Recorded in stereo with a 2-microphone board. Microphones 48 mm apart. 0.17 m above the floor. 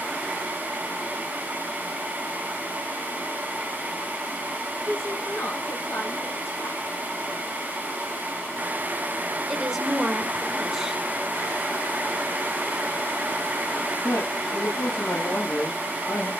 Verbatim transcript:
Is it not a fun attack? It is more foolish. Look, in the course of my wandering, I have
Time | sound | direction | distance
4.9 | a woman speaking | 60° left (ahead or behind) | 1.9 m
9.5 | a woman speaking | 10° right (ahead or behind) | 2 m
14.0 | a man speaking | 55° left (ahead or behind) | 5.5 m